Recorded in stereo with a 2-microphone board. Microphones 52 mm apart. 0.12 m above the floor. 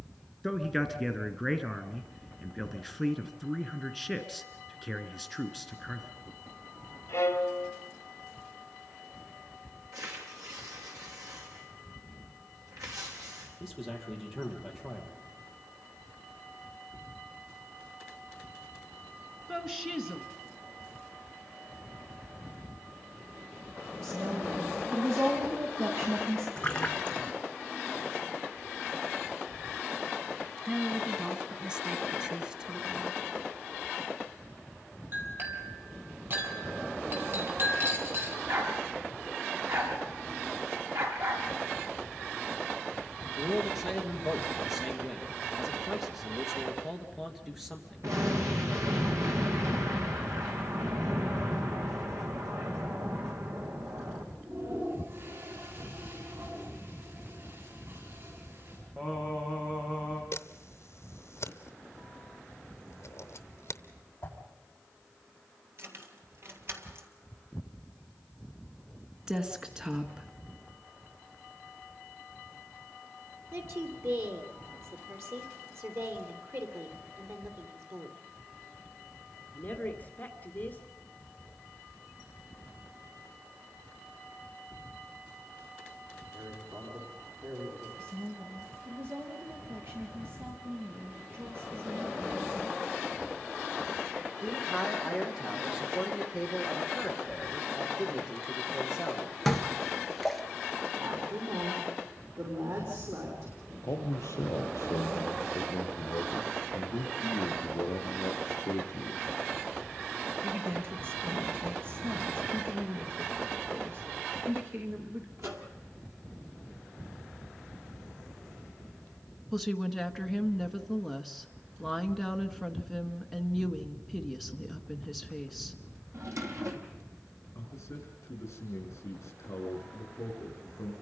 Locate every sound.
0.4 s a man speaking: 5° right (ahead or behind), 1.8 m
7.1 s a violin: 60° left (ahead or behind), 1.4 m
9.9 s tearing paper: 85° right, 5.5 m
13.6 s a man speaking: 5° right (ahead or behind), 4 m
19.5 s a woman speaking: 10° right (ahead or behind), 1.9 m
24.0 s a woman speaking: 65° right (ahead or behind), 9.5 m
26.6 s a splash: 20° left (ahead or behind), 1.7 m
30.7 s a woman speaking: 15° right (ahead or behind), 1.6 m
35.1 s a clink: 45° right (ahead or behind), 3 m
38.5 s a dog barking: 80° right, 9 m
43.4 s a man speaking: 5° right (ahead or behind), 2 m
48.0 s an explosion: 70° right (ahead or behind), 4 m
54.4 s a toilet flushing: 60° right (ahead or behind), 9 m
59.0 s singing: 25° right (ahead or behind), 5.5 m
60.3 s a camera shutter: 60° left (ahead or behind), 0.7 m
64.2 s a whoosh: 35° left (ahead or behind), 5 m
65.8 s keys jangling: 50° right (ahead or behind), 1.8 m
69.3 s a woman speaking: 15° right (ahead or behind), 1.2 m
73.5 s a woman speaking: 55° right (ahead or behind), 3 m
79.5 s a woman speaking: 30° left (ahead or behind), 2 m
86.3 s a man speaking: 75° right (ahead or behind), 7.5 m
88.0 s a woman speaking: 50° right (ahead or behind), 3 m
94.4 s a man speaking: 10° right (ahead or behind), 4.5 m
99.5 s dishes clattering: centre (ahead or behind), 1.3 m
101.0 s a woman speaking: 70° right (ahead or behind), 7 m
103.8 s a man speaking: 65° left (ahead or behind), 4 m
110.4 s a woman speaking: 45° right (ahead or behind), 2.5 m
115.4 s a microwave: 60° right (ahead or behind), 2 m
119.5 s a woman speaking: centre (ahead or behind), 1.1 m
126.1 s a drawer: 70° right (ahead or behind), 2.5 m
127.5 s a man speaking: 60° left (ahead or behind), 6 m